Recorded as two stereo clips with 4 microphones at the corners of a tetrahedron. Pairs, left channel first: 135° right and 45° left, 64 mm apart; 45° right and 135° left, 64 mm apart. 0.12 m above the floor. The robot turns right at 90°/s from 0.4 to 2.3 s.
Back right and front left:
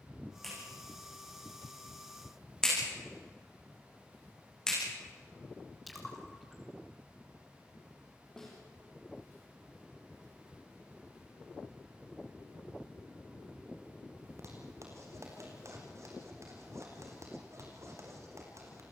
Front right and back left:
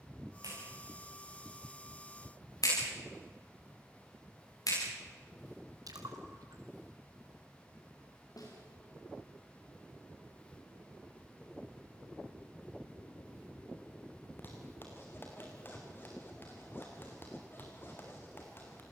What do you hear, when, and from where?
0.4 s a clap: 135° left, 9.5 m; by 4.8 s 55° right, 9.5 m
5.9 s a splash: 135° left, 4 m
8.4 s a snare drum: 55° right, 6.5 m
14.2 s a zipper: 10° left, 4.5 m